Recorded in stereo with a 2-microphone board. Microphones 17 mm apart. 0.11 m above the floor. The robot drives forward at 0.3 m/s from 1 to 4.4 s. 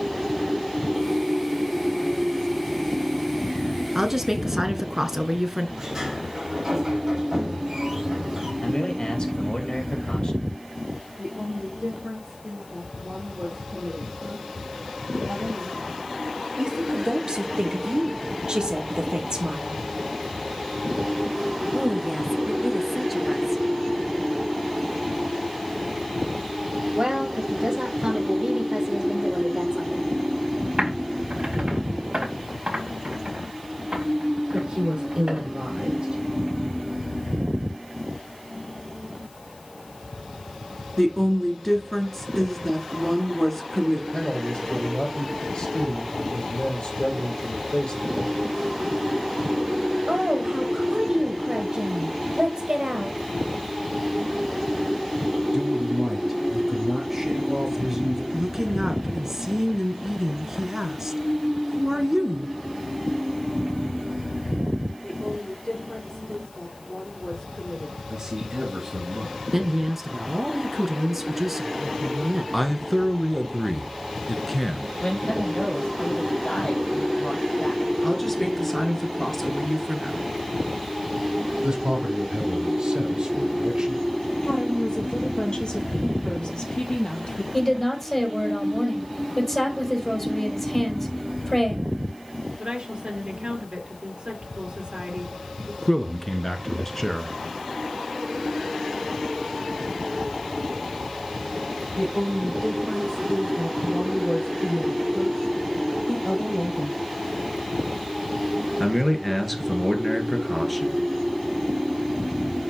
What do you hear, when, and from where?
4.0 s a woman speaking: 20° right (ahead or behind), 1.1 m
5.8 s a sliding door: 25° right (ahead or behind), 5.5 m
8.6 s a man speaking: 55° left (ahead or behind), 3.5 m
11.2 s a woman speaking: 35° right (ahead or behind), 3.5 m
16.6 s a woman speaking: 45° right (ahead or behind), 3 m
21.7 s a woman speaking: centre (ahead or behind), 1.6 m
27.0 s a woman speaking: 40° right (ahead or behind), 3.5 m
30.8 s typing on a keyboard: 55° right (ahead or behind), 6 m
34.5 s a woman speaking: 50° right (ahead or behind), 5 m
41.0 s a woman speaking: 15° left (ahead or behind), 1.7 m
44.1 s a man speaking: 60° left (ahead or behind), 3.5 m
50.1 s a woman speaking: 50° right (ahead or behind), 2.0 m
55.5 s a man speaking: 15° right (ahead or behind), 2 m
58.3 s a woman speaking: 25° right (ahead or behind), 1.1 m
65.0 s a woman speaking: 40° left (ahead or behind), 2.5 m
68.1 s a man speaking: 35° right (ahead or behind), 1.8 m
69.5 s a man speaking: 10° right (ahead or behind), 1.2 m
72.5 s a man speaking: 5° left (ahead or behind), 1.2 m
75.0 s a man speaking: 70° left (ahead or behind), 4 m
78.0 s a woman speaking: 10° left (ahead or behind), 2.0 m
81.6 s a man speaking: 50° right (ahead or behind), 4 m
84.4 s a woman speaking: 60° left (ahead or behind), 2.5 m
87.5 s a woman speaking: 15° left (ahead or behind), 3.5 m
92.6 s a woman speaking: 55° right (ahead or behind), 2.5 m
95.8 s a man speaking: 20° left (ahead or behind), 1.1 m
102.0 s a woman speaking: 50° left (ahead or behind), 3.5 m
108.8 s a man speaking: 5° left (ahead or behind), 1.6 m